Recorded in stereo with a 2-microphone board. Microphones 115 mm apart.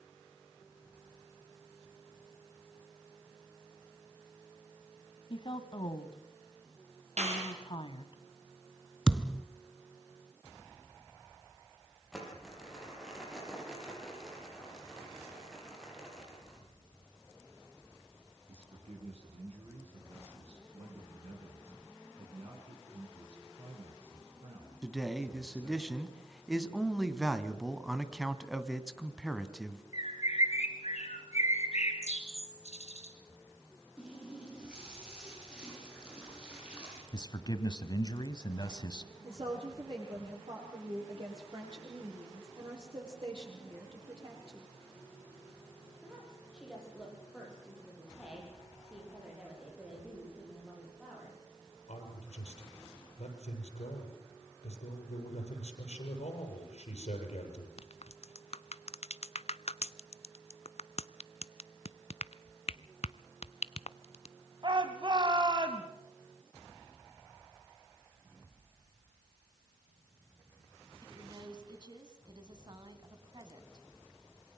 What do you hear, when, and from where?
5.3 s a woman speaking: 45° left (ahead or behind), 2 m
7.2 s a clap: 80° right, 8 m
9.1 s a thud: 5° right (ahead or behind), 1.1 m
12.1 s crumpling: centre (ahead or behind), 7.5 m
18.5 s a man speaking: 65° right (ahead or behind), 7 m
24.8 s a man speaking: 5° right (ahead or behind), 1.8 m
29.9 s a bird: 70° left (ahead or behind), 5 m
34.0 s a running tap: 10° right (ahead or behind), 7.5 m
37.1 s a man speaking: 40° left (ahead or behind), 1.5 m
39.2 s a woman speaking: 50° right (ahead or behind), 8 m
46.0 s a woman speaking: 5° right (ahead or behind), 9.5 m
51.9 s a man speaking: 70° left (ahead or behind), 7.5 m
57.8 s a crack: 70° left (ahead or behind), 0.6 m
64.6 s a shout: 45° right (ahead or behind), 1.9 m
71.0 s a woman speaking: 40° right (ahead or behind), 2.5 m